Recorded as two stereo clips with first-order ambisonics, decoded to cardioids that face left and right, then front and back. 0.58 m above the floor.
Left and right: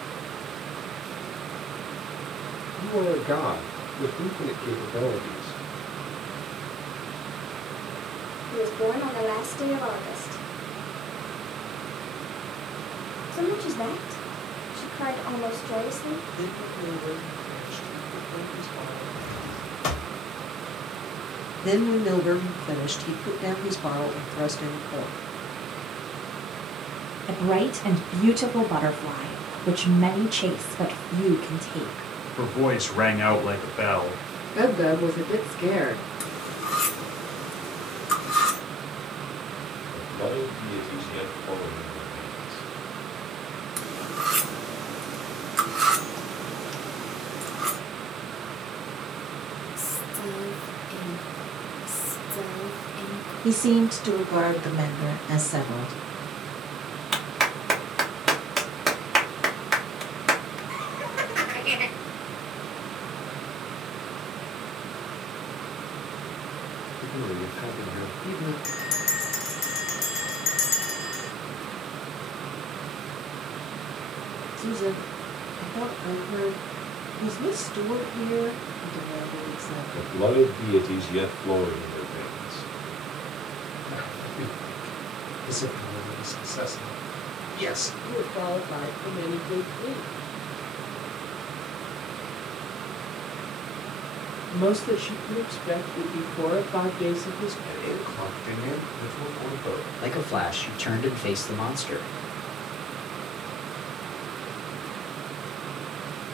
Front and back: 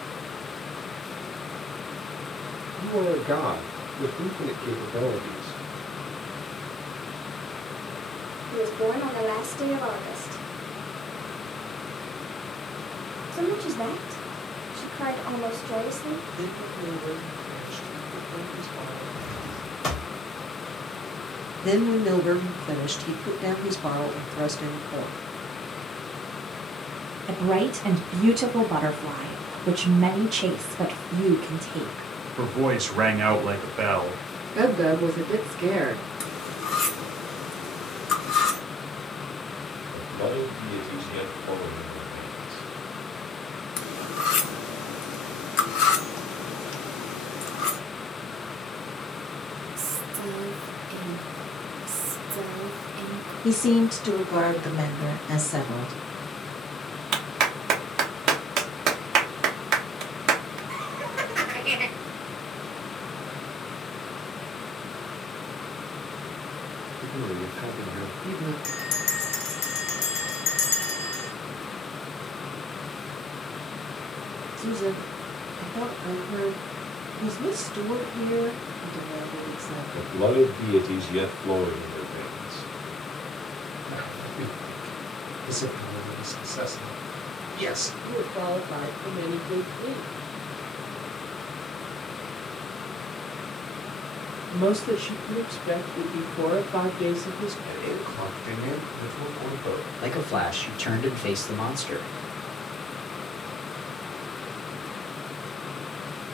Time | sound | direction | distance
2.8 | a man speaking | 15° left | 1.1 m
8.5 | a woman speaking | 10° left | 1.8 m
13.3 | a woman speaking | 90° left | 0.8 m
16.3 | a woman speaking | 90° right | 1.2 m
19.1 | a drawer | 60° left | 0.7 m
21.6 | a woman speaking | 40° left | 0.6 m
27.3 | a woman speaking | 125° right | 0.6 m
32.4 | a man speaking | 135° left | 0.7 m
34.5 | a woman speaking | 125° left | 1.3 m
36.2 | cutlery clinking | 40° left | 0.9 m
39.9 | a man speaking | 5° left | 1.6 m
43.8 | cutlery clinking | 20° right | 0.6 m
49.8 | a woman speaking | 170° right | 0.7 m
53.4 | a woman speaking | 55° right | 0.8 m
57.1 | a clap | 160° right | 0.6 m
60.7 | laughter | 95° right | 1.2 m
67.0 | a man speaking | 65° left | 0.8 m
68.6 | a bell | 35° left | 0.6 m
74.6 | a woman speaking | 80° right | 1.0 m
79.9 | a man speaking | 15° left | 1.3 m
83.9 | a man speaking | 50° left | 1.7 m
88.0 | a woman speaking | 25° left | 1.1 m
94.5 | a woman speaking | 15° left | 1.2 m
97.7 | a man speaking | 5° left | 1.7 m
100.0 | a man speaking | 40° left | 1.2 m